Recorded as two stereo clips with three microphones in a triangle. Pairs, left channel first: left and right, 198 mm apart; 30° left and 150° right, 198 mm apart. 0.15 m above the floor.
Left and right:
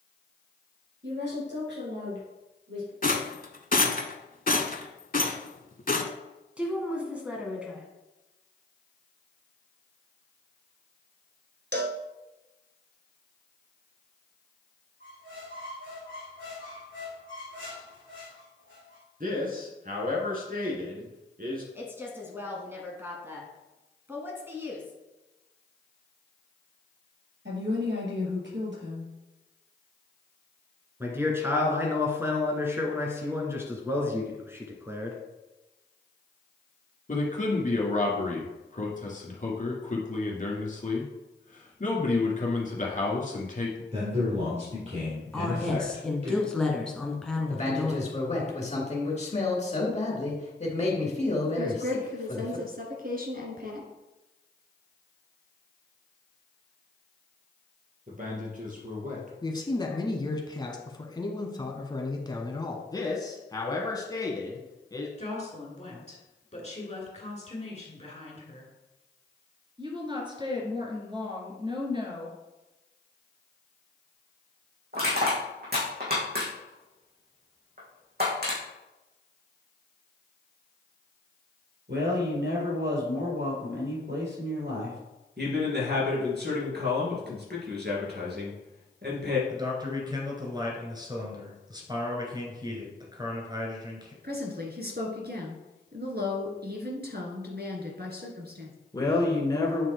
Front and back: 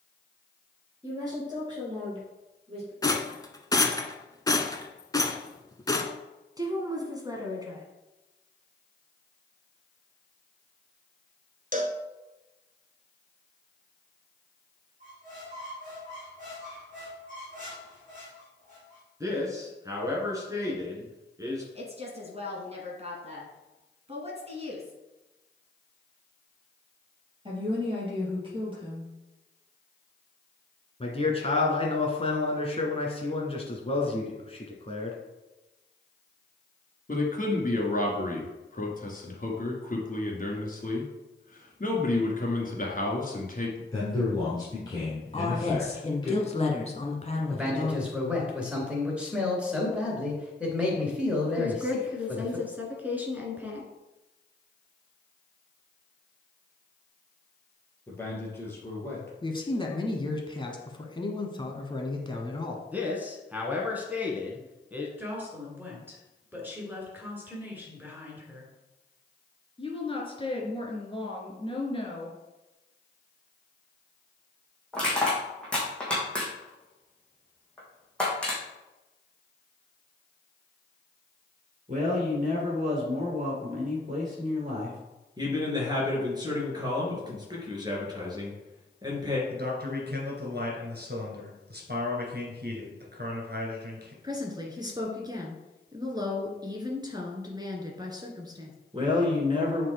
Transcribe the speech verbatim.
You mustn't talk so loud, whispered Sarah. To whom was this letter addressed? This, however stated, is... It's just as well he never got that. But what's the use? Have you any idea who killed him? My dear child, I know a flannel undershirt when I see one just as well as you do, she declared. But it couldn't be a robbery, protested Hooker quickly and earnestly. Nobody would come into the house and take... Then their lungs became, in R S in gilt letters on the panel. The bandages were wet with something which smelled so badly it made me feel very sick. It was great for the sense of suffocation and panic. The bandages were wet. We have seen that many years passed before anyone thought of running it down at all. This, however stated, is... Jocelyn went, but she left consternation behind her. You will not stay at Morton long. No, no. Well, you never was more welcome any place in your life. He had been in the habit of inserting a column of conspicuous advertising and pay. The doctor rekindled the light in the cylinder. The spiral became heated. The current of hydrogen came. Presently he spoke again, in the low, even tone demanded by circumstance. Well, you never...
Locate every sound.
1.0 s a woman speaking: 80° right, 3.5 m; by 2.9 s 95° right, 4.5 m
3.0 s a rattle: 90° left, 0.7 m
6.6 s a woman speaking: 160° right, 1.4 m
11.7 s a cowbell: 110° right, 0.8 m
15.0 s a squeak: 100° right, 3.5 m
19.2 s a man speaking: 80° right, 2 m
21.8 s a woman speaking: 160° right, 1.7 m
27.4 s a woman speaking: 85° right, 4 m
31.0 s a man speaking: 20° right, 1.7 m
37.1 s a man speaking: 55° left, 2.0 m
43.9 s a man speaking: 40° right, 3.5 m
45.3 s a woman speaking: 5° left, 1.5 m
47.5 s a man speaking: 130° left, 2.5 m
51.6 s a woman speaking: 70° right, 1.6 m
58.1 s a man speaking: 50° right, 3 m
59.4 s a man speaking: 55° left, 1.1 m
62.9 s a man speaking: 140° left, 1.4 m
65.2 s a woman speaking: 135° left, 2.5 m
69.8 s a woman speaking: 30° right, 1.8 m
74.9 s crushing: 55° right, 3.5 m
81.9 s a man speaking: 105° right, 3.5 m
85.4 s a man speaking: 85° right, 3 m
89.5 s a man speaking: 155° right, 2.0 m
94.2 s a woman speaking: 85° right, 1.8 m
98.9 s a man speaking: 155° left, 2 m